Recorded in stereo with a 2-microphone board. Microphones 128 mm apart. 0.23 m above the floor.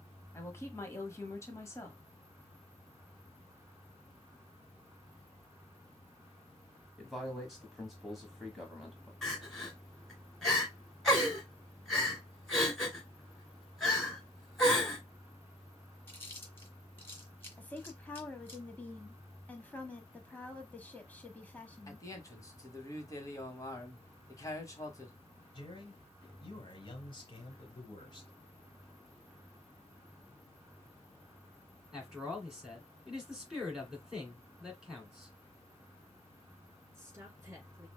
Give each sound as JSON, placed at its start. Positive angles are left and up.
{"t": 0.3, "sound": "a woman speaking", "side_deg": 25, "distance_m": 1.2}
{"t": 7.0, "sound": "a man speaking", "side_deg": 0, "distance_m": 1.1}
{"t": 9.2, "sound": "crying", "side_deg": 5, "distance_m": 2.5}
{"t": 16.1, "sound": "chewing", "side_deg": 20, "distance_m": 1.7}
{"t": 17.6, "sound": "a woman speaking", "side_deg": 15, "distance_m": 1.1}
{"t": 21.9, "sound": "a man speaking", "side_deg": 25, "distance_m": 1.3}
{"t": 25.5, "sound": "a man speaking", "side_deg": 40, "distance_m": 1.6}
{"t": 31.9, "sound": "a man speaking", "side_deg": -5, "distance_m": 2.5}
{"t": 36.9, "sound": "a woman speaking", "side_deg": -20, "distance_m": 3.0}